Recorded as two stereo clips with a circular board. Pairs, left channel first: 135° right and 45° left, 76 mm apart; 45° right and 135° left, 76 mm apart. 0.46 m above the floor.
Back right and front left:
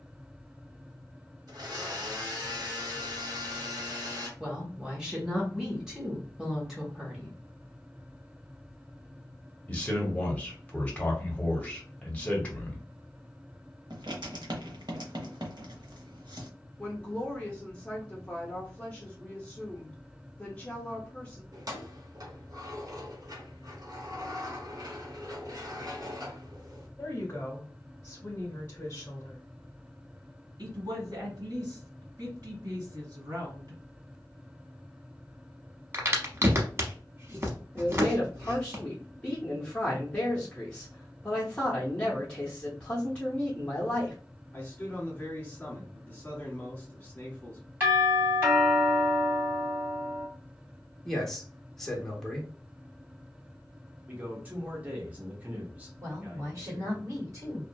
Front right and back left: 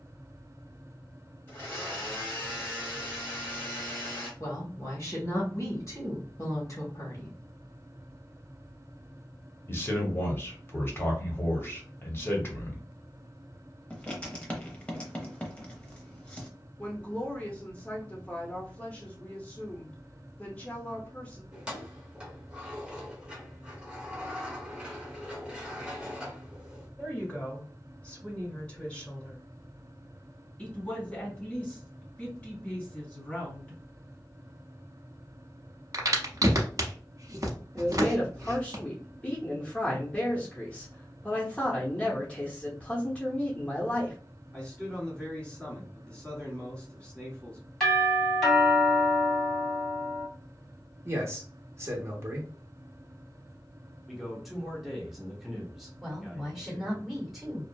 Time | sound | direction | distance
1.5 | a blender | 20° left | 1.1 m
4.4 | a woman speaking | 35° right | 1.3 m
9.7 | a man speaking | 75° right | 0.9 m
13.9 | writing | 30° left | 0.7 m
16.8 | a woman speaking | 90° right | 0.7 m
21.5 | keys jangling | 60° left | 0.9 m
27.0 | a woman speaking | 110° right | 0.8 m
30.6 | a woman speaking | 25° left | 2.0 m
35.9 | a crack | 100° left | 0.8 m
37.8 | a man speaking | 85° right | 0.7 m
44.5 | a man speaking | 100° right | 1.4 m
47.8 | a doorbell | 30° left | 1.9 m
51.0 | a man speaking | 145° left | 0.8 m
54.1 | a man speaking | 50° left | 0.8 m
56.0 | a woman speaking | 45° left | 1.5 m